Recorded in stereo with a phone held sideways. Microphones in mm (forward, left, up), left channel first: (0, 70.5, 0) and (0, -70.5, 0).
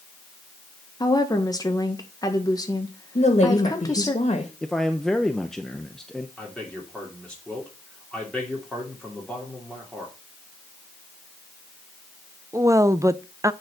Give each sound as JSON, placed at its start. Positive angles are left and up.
{"t": 1.0, "sound": "a woman speaking", "side_deg": 25, "distance_m": 1.6}
{"t": 3.1, "sound": "a woman speaking", "side_deg": 50, "distance_m": 1.6}
{"t": 4.6, "sound": "a man speaking", "side_deg": 5, "distance_m": 0.6}
{"t": 6.4, "sound": "a man speaking", "side_deg": 5, "distance_m": 3.0}
{"t": 12.5, "sound": "a woman speaking", "side_deg": -25, "distance_m": 0.6}